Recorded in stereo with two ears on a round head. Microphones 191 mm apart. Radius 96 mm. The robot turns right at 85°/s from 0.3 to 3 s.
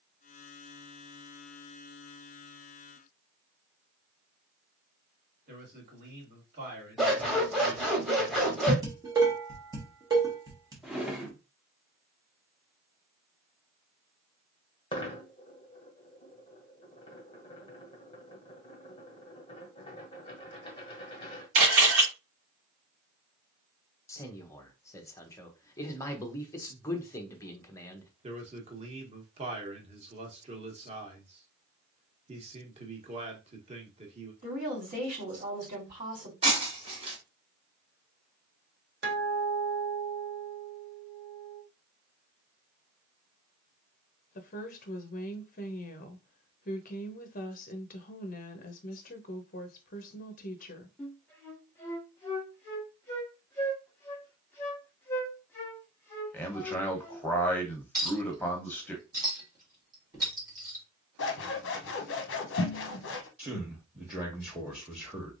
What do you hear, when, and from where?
5.5 s a man speaking: 50° right (ahead or behind), 2.5 m
7.0 s scissors: centre (ahead or behind), 1.3 m
8.8 s dishes clattering: 20° right (ahead or behind), 1.3 m
10.8 s a drawer: 5° right (ahead or behind), 1.0 m
14.9 s a dropped coin: 25° left (ahead or behind), 1.3 m
21.6 s a camera shutter: 70° right (ahead or behind), 2.0 m
24.1 s a man speaking: 15° left (ahead or behind), 0.8 m
28.2 s a man speaking: 30° right (ahead or behind), 1.0 m
34.4 s a woman speaking: 40° right (ahead or behind), 2.5 m
36.4 s breaking glass: 30° right (ahead or behind), 1.1 m
39.0 s a guitar: 55° right (ahead or behind), 1.2 m
44.4 s a woman speaking: 40° left (ahead or behind), 0.7 m
51.0 s a flute: 10° left (ahead or behind), 1.0 m
56.3 s a man speaking: 10° left (ahead or behind), 0.9 m
58.0 s a clink: 20° right (ahead or behind), 1.5 m
61.2 s scissors: 60° left (ahead or behind), 0.7 m
63.4 s a man speaking: 5° right (ahead or behind), 0.9 m